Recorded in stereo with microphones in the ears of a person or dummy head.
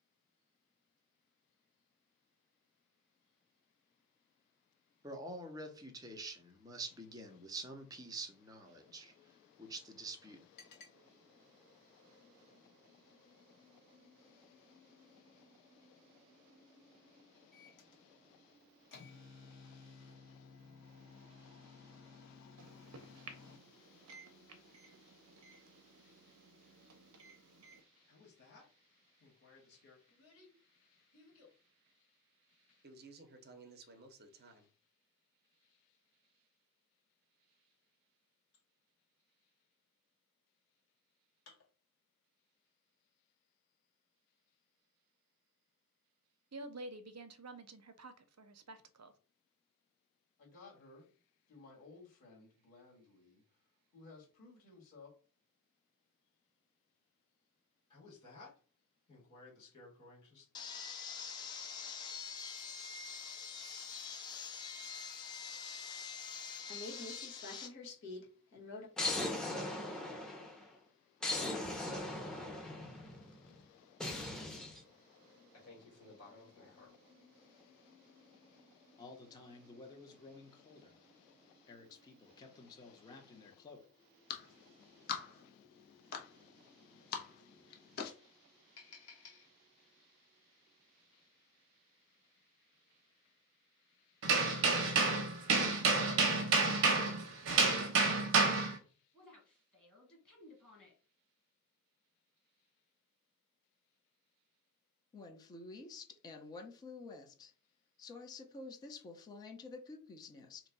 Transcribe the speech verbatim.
For all refutation must begin with some piece of knowledge which the dispute. How was that? Inquired the Scarecrow. Ready? Here we go. It was using her tongue in this way most of the time. The old lady began to rummage in her pocket for her spectacles. I got her through my old friend Blandly, who has proved himself... How was that? Inquired the Scarecrow anxiously. I made Missy slacken her speed and rode up. I thank you from the bottom of my heart. All the time, the weather was growing colder. Eric's people kept themselves wrapped in their cloak. One flew east and one flew west, so I suppose this will fly into the cuckoo's nest.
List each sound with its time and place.
5.0 s a man speaking: 10° right (ahead or behind), 0.6 m
10.6 s a clink: 65° left (ahead or behind), 1.1 m
17.5 s a microwave: 60° left (ahead or behind), 1.0 m
22.6 s a microwave: 85° right, 0.5 m
28.1 s a man speaking: 60° left (ahead or behind), 1.1 m
30.1 s a child speaking: 80° left, 2 m
32.8 s a man speaking: 45° right (ahead or behind), 0.7 m
38.5 s dishes clattering: 80° left, 1.6 m
46.5 s a woman speaking: 80° right, 0.5 m
50.4 s a man speaking: 50° left (ahead or behind), 1.9 m
57.9 s a man speaking: 30° left (ahead or behind), 2.0 m
60.5 s sawing: 25° left (ahead or behind), 0.6 m
66.7 s a woman speaking: 70° left (ahead or behind), 1.7 m
69.0 s an explosion: 5° right (ahead or behind), 0.5 m
75.5 s a man speaking: 70° left (ahead or behind), 1.9 m
79.0 s a man speaking: 25° left (ahead or behind), 0.9 m
84.3 s a clap: 60° left (ahead or behind), 0.8 m
88.8 s tapping: 70° left (ahead or behind), 1.2 m
94.2 s hammering: 70° right (ahead or behind), 0.6 m
99.1 s a woman speaking: 10° left (ahead or behind), 1.3 m
105.1 s a woman speaking: 25° left (ahead or behind), 0.8 m